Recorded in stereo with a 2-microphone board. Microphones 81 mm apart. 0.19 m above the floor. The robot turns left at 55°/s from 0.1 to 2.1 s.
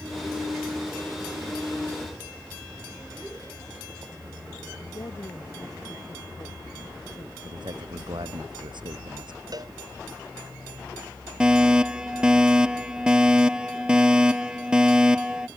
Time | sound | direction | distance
4.8 | a woman speaking | 55° left (ahead or behind) | ?
7.5 | a man speaking | 70° right (ahead or behind) | ?
9.5 | a cowbell | 55° right (ahead or behind) | ?
11.4 | a fire alarm | 10° right (ahead or behind) | ?